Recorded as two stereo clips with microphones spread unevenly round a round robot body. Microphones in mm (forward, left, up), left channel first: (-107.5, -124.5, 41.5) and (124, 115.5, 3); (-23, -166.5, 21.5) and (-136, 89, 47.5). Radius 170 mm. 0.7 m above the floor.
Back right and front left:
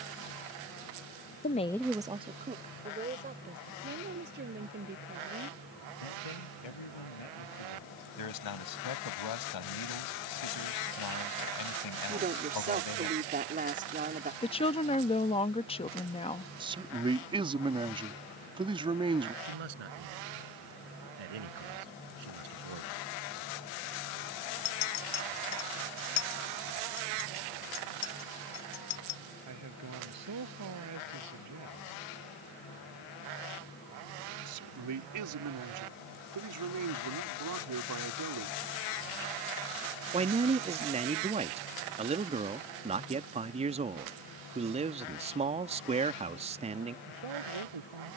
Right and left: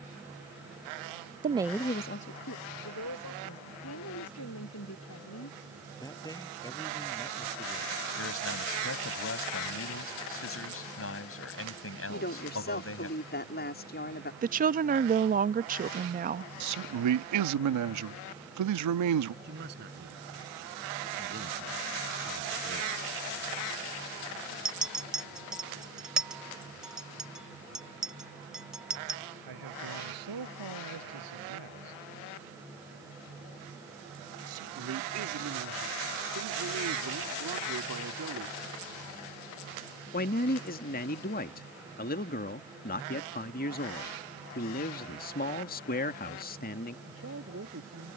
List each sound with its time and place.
1.4 s a woman speaking: 165° left; by 3.7 s 20° right
3.8 s a woman speaking: 15° right
6.0 s a man speaking: 145° right
8.2 s a man speaking: 105° right
12.1 s a woman speaking: 15° right
14.4 s a woman speaking: 155° left
16.6 s a man speaking: 115° left
19.4 s a man speaking: 55° left
24.6 s a clink: 155° right
29.5 s a man speaking: 90° left
34.5 s a man speaking: 70° left
40.1 s a man speaking: 15° right
47.1 s a man speaking: 55° left